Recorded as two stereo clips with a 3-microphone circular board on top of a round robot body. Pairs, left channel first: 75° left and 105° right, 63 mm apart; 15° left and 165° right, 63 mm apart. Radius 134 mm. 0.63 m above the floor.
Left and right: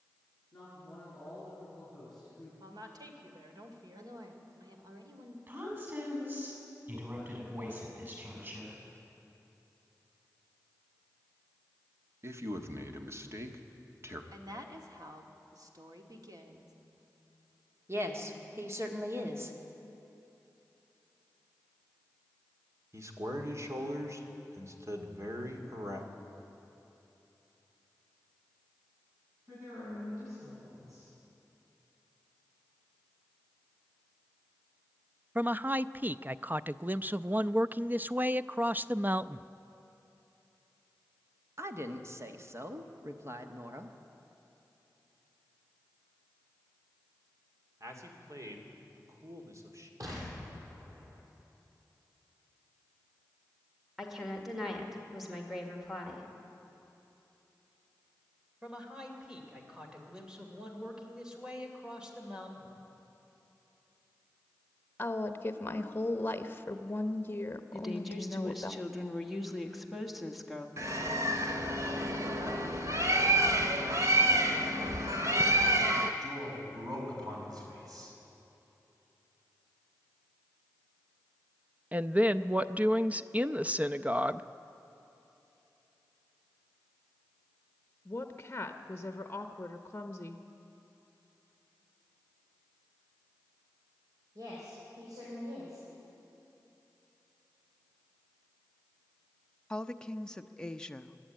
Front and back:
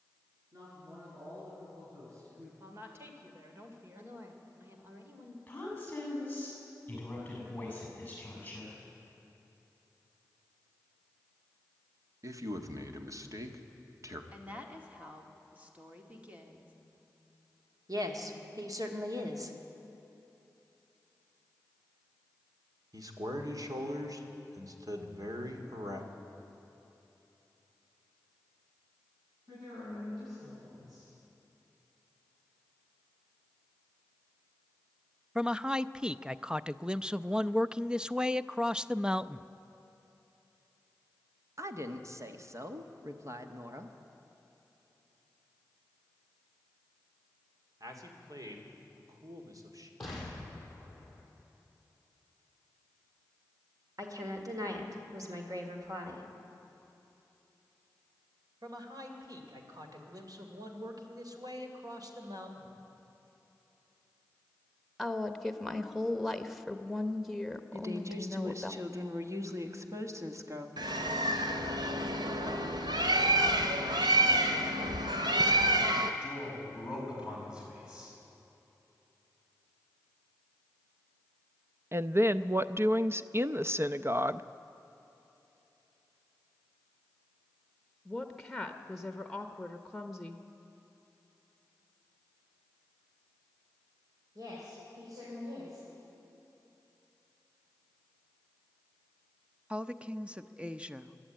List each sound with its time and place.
0.5 s a man speaking: 160° left, 9 m
2.6 s a woman speaking: 115° right, 2.5 m
4.0 s a woman speaking: 110° right, 2.5 m
5.5 s a woman speaking: 55° right, 7 m
12.2 s a man speaking: 145° right, 1.7 m
14.3 s a woman speaking: 100° right, 2 m
17.9 s a woman speaking: 150° right, 2.0 m
22.9 s a man speaking: 145° right, 2 m
29.5 s a woman speaking: 140° right, 8 m
35.4 s a man speaking: 105° right, 0.5 m
41.6 s a woman speaking: 140° right, 1.3 m
47.8 s a man speaking: 140° right, 2.5 m
50.0 s an explosion: 75° right, 4.5 m
54.0 s a woman speaking: 170° left, 2.5 m
58.6 s a man speaking: 175° left, 2.5 m
65.0 s a woman speaking: 105° left, 1.2 m
67.7 s a woman speaking: 165° left, 1.7 m
70.8 s a bird: 155° right, 0.7 m
76.2 s a man speaking: 90° right, 5 m
81.9 s a woman speaking: 160° right, 0.6 m
88.0 s a woman speaking: 105° left, 1.2 m
94.3 s a woman speaking: 135° right, 4.5 m
99.7 s a woman speaking: 140° left, 0.8 m